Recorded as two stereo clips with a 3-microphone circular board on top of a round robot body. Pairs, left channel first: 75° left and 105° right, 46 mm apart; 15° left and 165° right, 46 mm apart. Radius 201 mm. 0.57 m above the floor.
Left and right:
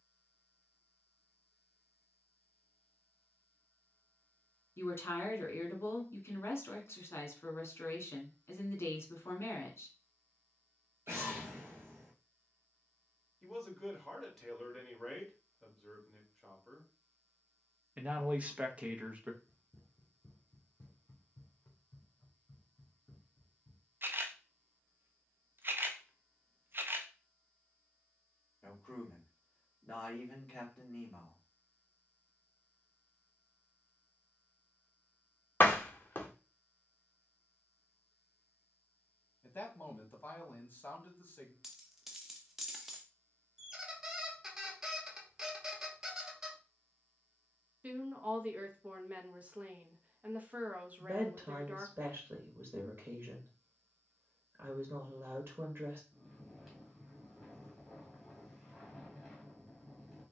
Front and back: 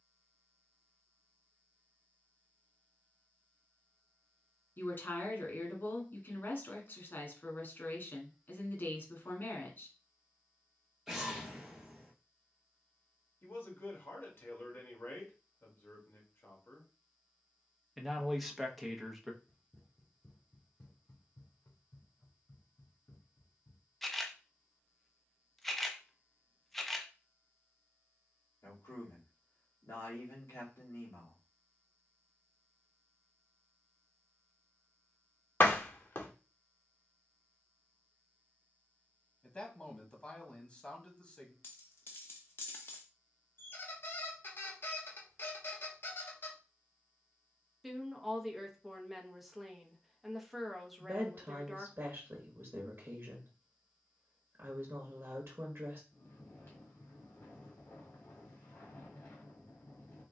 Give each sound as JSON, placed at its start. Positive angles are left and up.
{"t": 4.8, "sound": "a woman speaking", "azimuth_deg": 50, "distance_m": 1.6}
{"t": 11.1, "sound": "an explosion", "azimuth_deg": -75, "distance_m": 0.6}
{"t": 13.4, "sound": "a man speaking", "azimuth_deg": -10, "distance_m": 1.7}
{"t": 18.0, "sound": "a man speaking", "azimuth_deg": -75, "distance_m": 1.0}
{"t": 19.5, "sound": "running footsteps", "azimuth_deg": 175, "distance_m": 0.6}
{"t": 24.0, "sound": "a camera shutter", "azimuth_deg": -70, "distance_m": 0.7}
{"t": 28.6, "sound": "a man speaking", "azimuth_deg": 10, "distance_m": 1.9}
{"t": 35.6, "sound": "a door slam", "azimuth_deg": 40, "distance_m": 1.1}
{"t": 39.4, "sound": "a man speaking", "azimuth_deg": 65, "distance_m": 1.4}
{"t": 41.6, "sound": "a dropped coin", "azimuth_deg": -20, "distance_m": 0.5}
{"t": 43.6, "sound": "a squeak", "azimuth_deg": -25, "distance_m": 0.6}
{"t": 47.8, "sound": "a woman speaking", "azimuth_deg": -80, "distance_m": 1.0}
{"t": 51.0, "sound": "a woman speaking", "azimuth_deg": -135, "distance_m": 1.1}
{"t": 56.1, "sound": "snoring", "azimuth_deg": -15, "distance_m": 1.6}